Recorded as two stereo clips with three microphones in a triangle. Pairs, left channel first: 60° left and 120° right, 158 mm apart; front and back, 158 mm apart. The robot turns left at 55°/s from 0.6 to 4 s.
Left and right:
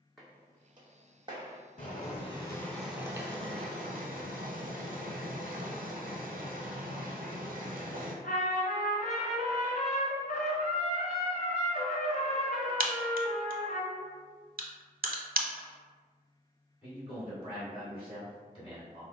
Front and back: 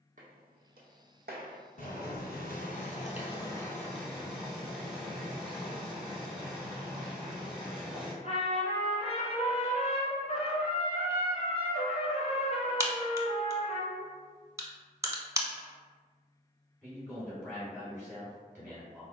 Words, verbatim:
Are you going to brag about yourself? Demand Paul.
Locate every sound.
0.2 s footsteps: 150° left, 0.8 m; by 1.6 s 175° left, 1.2 m
1.8 s boiling: 30° left, 0.9 m; by 8.1 s 95° right, 0.9 m
8.2 s a trumpet: 45° left, 0.9 m
12.8 s a crack: 115° right, 0.5 m
16.8 s a man speaking: 60° left, 1.7 m